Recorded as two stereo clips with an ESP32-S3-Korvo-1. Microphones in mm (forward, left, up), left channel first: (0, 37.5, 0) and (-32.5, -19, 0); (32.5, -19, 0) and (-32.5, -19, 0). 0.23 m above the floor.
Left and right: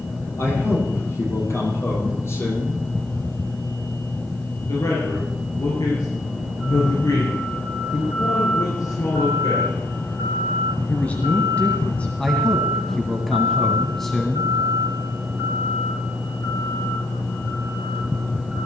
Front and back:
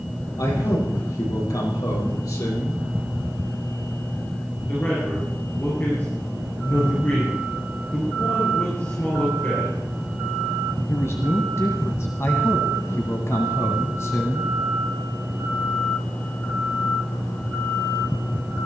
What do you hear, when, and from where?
0.4 s a man speaking: 15° left, 7 m
4.7 s a man speaking: 60° left, 5.5 m
10.9 s a man speaking: straight ahead, 1.4 m
12.2 s a man speaking: 25° right, 1.7 m